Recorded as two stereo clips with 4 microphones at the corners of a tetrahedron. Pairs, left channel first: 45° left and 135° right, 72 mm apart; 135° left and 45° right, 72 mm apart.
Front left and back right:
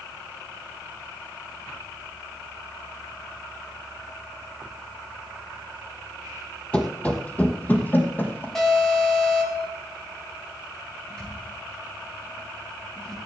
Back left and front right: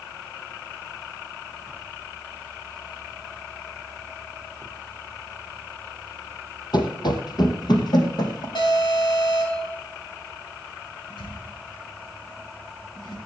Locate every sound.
6.7 s running footsteps: 120° left, 1.7 m; by 8.4 s 110° left, 2.5 m
8.6 s an alarm: 130° left, 5 m
11.1 s a squeak: 125° left, 6.5 m